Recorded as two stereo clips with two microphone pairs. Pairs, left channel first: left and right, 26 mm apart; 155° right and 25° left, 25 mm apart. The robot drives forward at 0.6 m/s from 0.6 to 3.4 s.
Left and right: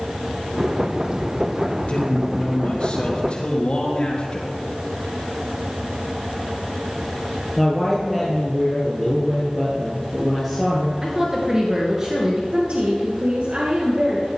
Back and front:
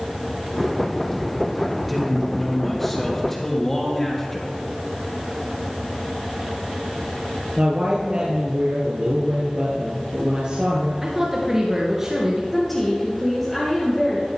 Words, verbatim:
Didn't know myself till long after. My wife had me wear a little red button, but when I saw her, I thought the pretty bird would surely be. Come tea, if you please. I am very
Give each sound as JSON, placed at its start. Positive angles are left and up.
{"t": 1.7, "sound": "a man speaking", "azimuth_deg": 115, "distance_m": 4.0}
{"t": 7.6, "sound": "a woman speaking", "azimuth_deg": -10, "distance_m": 2.5}
{"t": 11.0, "sound": "a woman speaking", "azimuth_deg": -40, "distance_m": 2.5}
{"t": 12.5, "sound": "a woman speaking", "azimuth_deg": -70, "distance_m": 3.0}